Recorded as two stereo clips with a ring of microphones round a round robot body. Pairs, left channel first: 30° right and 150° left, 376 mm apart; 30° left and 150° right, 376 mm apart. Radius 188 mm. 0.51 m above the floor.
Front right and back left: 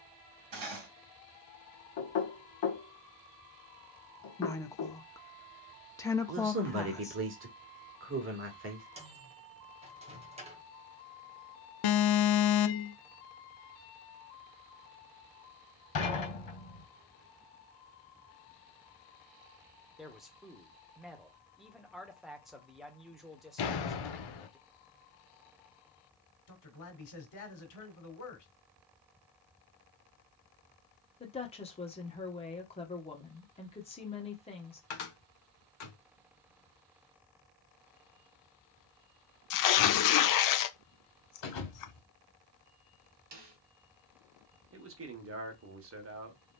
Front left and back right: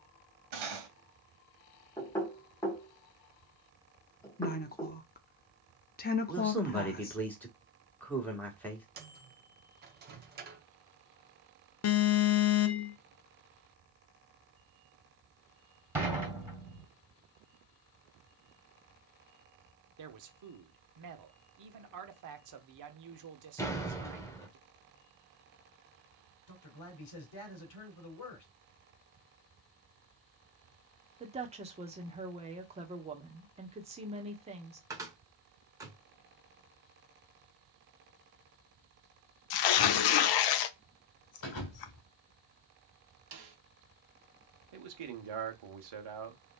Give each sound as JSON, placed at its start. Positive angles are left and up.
{"t": 0.5, "sound": "cutlery clinking", "azimuth_deg": -175, "distance_m": 1.6}
{"t": 2.0, "sound": "knocking", "azimuth_deg": -50, "distance_m": 1.3}
{"t": 4.4, "sound": "a woman speaking", "azimuth_deg": 40, "distance_m": 0.7}
{"t": 6.3, "sound": "a man speaking", "azimuth_deg": 115, "distance_m": 1.6}
{"t": 9.0, "sound": "a microwave", "azimuth_deg": -160, "distance_m": 1.0}
{"t": 11.8, "sound": "an alarm", "azimuth_deg": -15, "distance_m": 0.5}
{"t": 15.9, "sound": "dishes clattering", "azimuth_deg": -65, "distance_m": 2.0}
{"t": 20.0, "sound": "a man speaking", "azimuth_deg": -120, "distance_m": 1.1}
{"t": 23.6, "sound": "a door slam", "azimuth_deg": -50, "distance_m": 0.8}
{"t": 26.5, "sound": "a man speaking", "azimuth_deg": 0, "distance_m": 2.5}
{"t": 31.2, "sound": "a woman speaking", "azimuth_deg": -90, "distance_m": 1.1}
{"t": 34.9, "sound": "a cupboard door", "azimuth_deg": -70, "distance_m": 1.1}
{"t": 39.5, "sound": "tearing paper", "azimuth_deg": 5, "distance_m": 0.6}
{"t": 41.4, "sound": "a thud", "azimuth_deg": -10, "distance_m": 1.9}
{"t": 43.3, "sound": "a snare drum", "azimuth_deg": -145, "distance_m": 1.8}
{"t": 44.7, "sound": "a man speaking", "azimuth_deg": -155, "distance_m": 1.3}